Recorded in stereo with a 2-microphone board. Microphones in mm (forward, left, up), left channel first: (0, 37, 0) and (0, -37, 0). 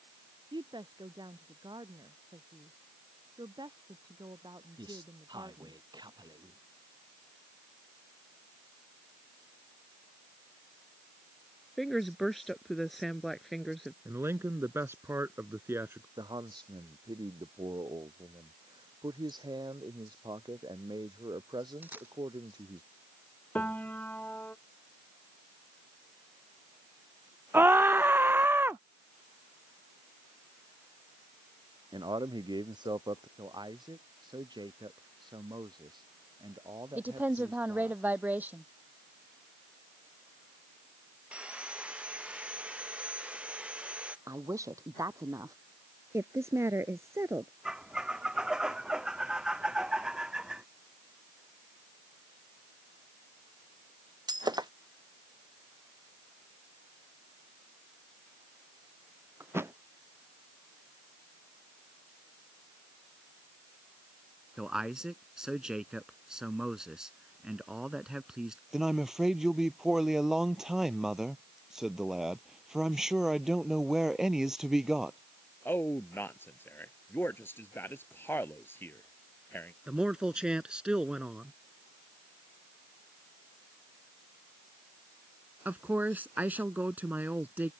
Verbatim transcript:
You'd best go down to the gardener, says he. You're best fit to go about and dig in the garden. Highway capillae. Fingers burst up through the sand-black fingers of... And Lincoln, the best part of the theatrical... The huntsman pitied the poor old woman, put his hand in his pocket, and made her a present according to his... Ah! In autumn he gave himself up to... So Isaac, so Jacob, so Moses, and all that... It depends upon rate of vibration. I wish it. That's enough. If this matter is settled... So Isaac, so Jacob, so Moses, and all that have pleased... Then I'm afraid you'll be poorly a long time, mother, said the lad, for I'm sure I don't know where any is to be got. Oh, nonsense, Eric. You're just as bad as Carlos here, Eric. The mournful chant still went on. Of course, I shall go to my old dig...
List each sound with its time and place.
0.5 s a woman speaking: 80° right; by 5.8 s 70° right (ahead or behind)
4.8 s a man speaking: 70° right (ahead or behind)
11.8 s a woman speaking: centre (ahead or behind)
14.1 s a man speaking: 35° right (ahead or behind)
16.2 s a man speaking: 75° right (ahead or behind)
21.8 s a camera shutter: 25° right (ahead or behind)
23.6 s a piano: 20° left (ahead or behind)
27.5 s a scream: 30° right (ahead or behind)
31.9 s a man speaking: 80° right
33.4 s a man speaking: 75° right (ahead or behind)
37.0 s a woman speaking: 25° right (ahead or behind)
41.3 s sawing: 15° right (ahead or behind)
44.3 s a woman speaking: 45° right (ahead or behind)
46.1 s a woman speaking: 40° right (ahead or behind)
47.6 s a squeak: 10° right (ahead or behind)
54.3 s breaking glass: 70° right (ahead or behind)
59.4 s a thud: 35° right (ahead or behind)
64.6 s a man speaking: 10° right (ahead or behind)
68.7 s a man speaking: 5° right (ahead or behind)
75.7 s a man speaking: 30° left (ahead or behind)
79.9 s a man speaking: 10° right (ahead or behind)
85.7 s a woman speaking: 25° right (ahead or behind)